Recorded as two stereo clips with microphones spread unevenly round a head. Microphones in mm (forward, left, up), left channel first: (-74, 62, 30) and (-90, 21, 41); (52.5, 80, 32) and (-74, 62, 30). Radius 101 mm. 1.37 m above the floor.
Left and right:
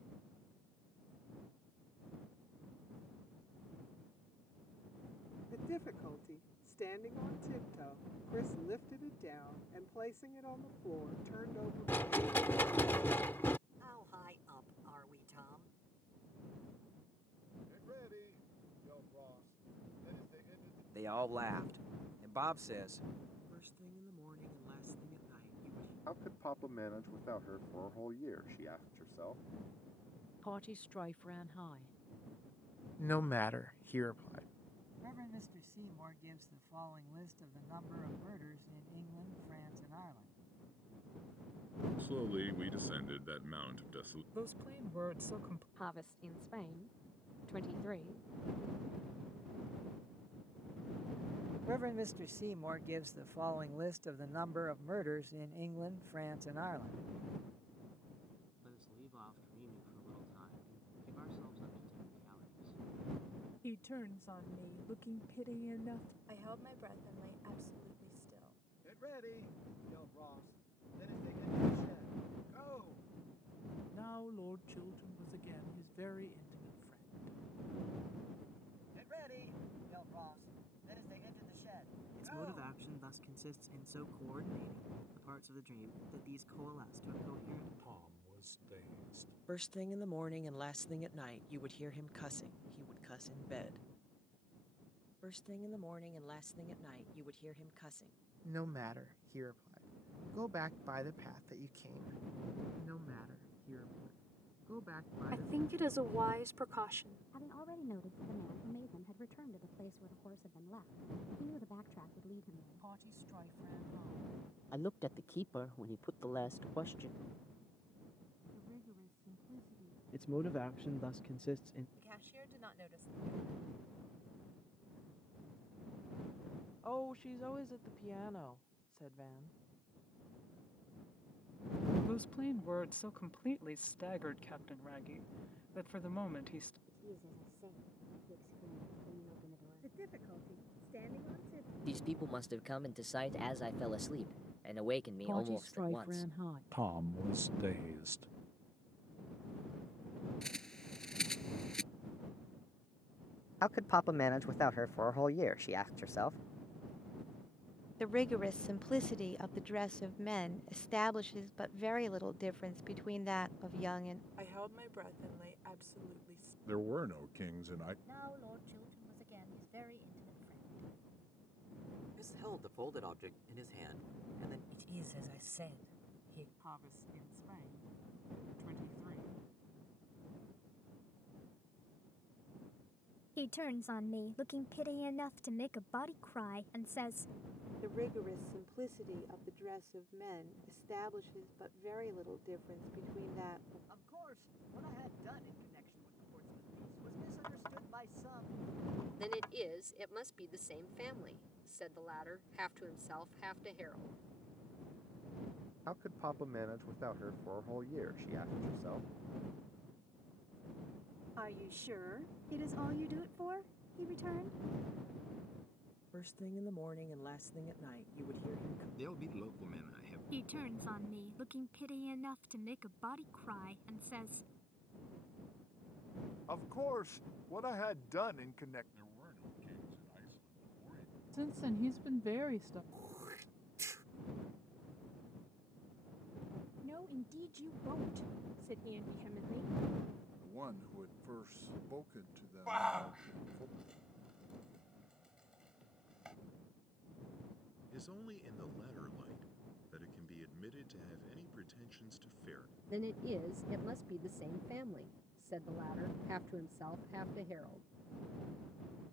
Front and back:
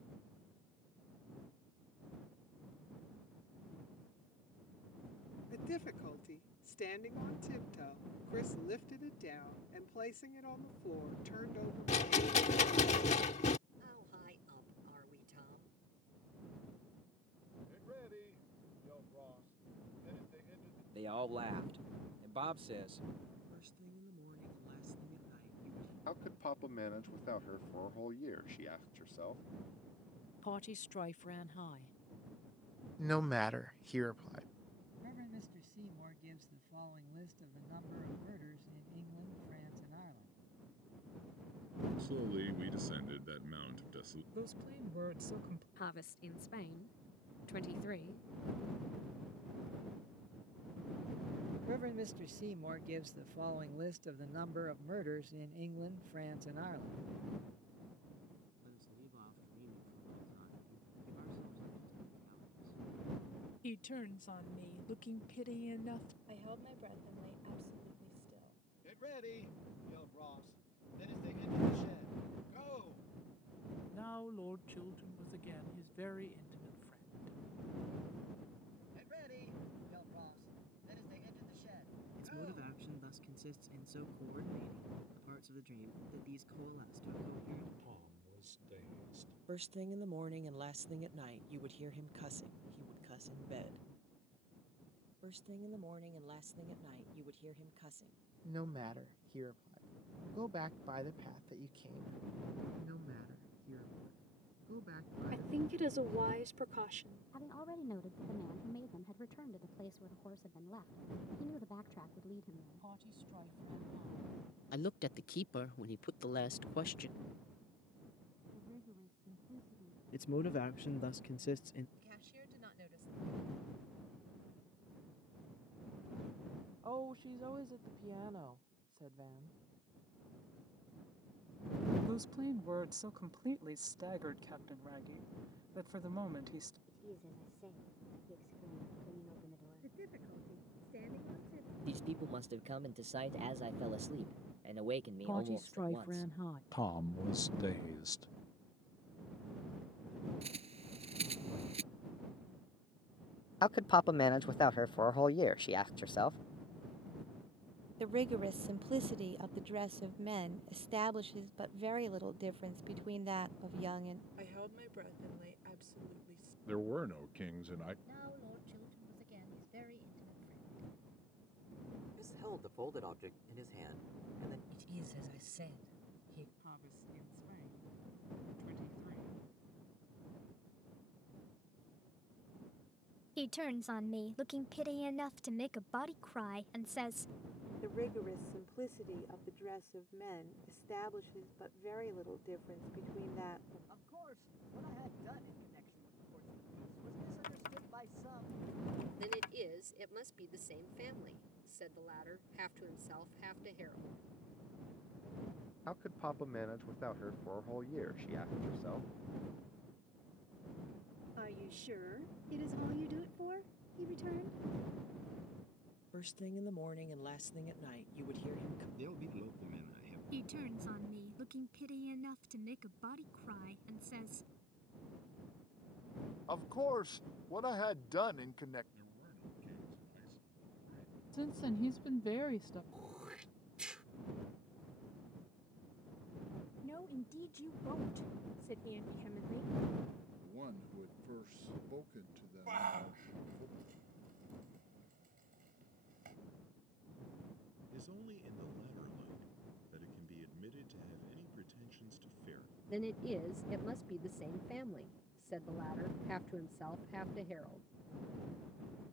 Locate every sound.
5.5 s a woman speaking: 15° left
11.9 s a rattle: 5° right
13.8 s a man speaking: 130° right
17.7 s a man speaking: 90° right
20.9 s a man speaking: 115° right
23.5 s a woman speaking: 145° right
26.1 s a man speaking: 25° left
30.4 s a woman speaking: 15° left
33.0 s a man speaking: 100° left
35.0 s a man speaking: 125° right
42.0 s a man speaking: 155° right
44.3 s a woman speaking: 145° right
45.8 s a woman speaking: 15° right
51.7 s a man speaking: 140° right
58.6 s a man speaking: 175° right
63.6 s a woman speaking: 20° left
66.3 s a woman speaking: 110° right
68.8 s a man speaking: 35° left
73.9 s a woman speaking: 85° left
78.9 s a man speaking: 130° right
82.2 s a man speaking: 130° right
87.8 s a man speaking: 120° right
89.5 s a woman speaking: 150° left
95.2 s a woman speaking: 145° left
98.4 s a man speaking: 105° right
102.8 s a man speaking: 155° right
105.3 s a woman speaking: 120° right
107.3 s a woman speaking: 70° left
112.8 s a woman speaking: 105° right
114.7 s a woman speaking: 5° right
118.5 s a woman speaking: 95° right
120.1 s a man speaking: straight ahead
122.0 s a woman speaking: 145° right
126.8 s a woman speaking: 135° left
132.1 s a woman speaking: 130° left
136.9 s a woman speaking: 85° right
139.8 s a woman speaking: 135° right
141.9 s a man speaking: 150° left
145.2 s a woman speaking: 65° right
146.7 s a man speaking: 60° right
150.4 s a bird: 150° left
153.6 s a man speaking: 65° left
158.0 s a woman speaking: 140° left
164.4 s a woman speaking: 135° right
166.7 s a man speaking: 90° right
168.1 s a woman speaking: 125° right
172.2 s a man speaking: 95° right
174.7 s a woman speaking: 135° right
176.6 s a woman speaking: 135° right
183.4 s a woman speaking: 100° left
187.8 s a woman speaking: 70° right
193.9 s a man speaking: 100° right
197.4 s a running tap: straight ahead
199.2 s a woman speaking: straight behind
205.9 s a man speaking: 75° right
211.4 s a woman speaking: 130° right
216.1 s a woman speaking: 25° left
219.0 s a man speaking: 165° left
220.3 s a woman speaking: 160° right
226.5 s a man speaking: 70° left
228.9 s a man speaking: 155° right
231.3 s a woman speaking: 65° right
232.9 s throat clearing: 85° right
236.8 s a woman speaking: 70° right
240.4 s a man speaking: 130° right
242.7 s a shout: straight behind
247.9 s a man speaking: 165° left
252.9 s a woman speaking: 80° right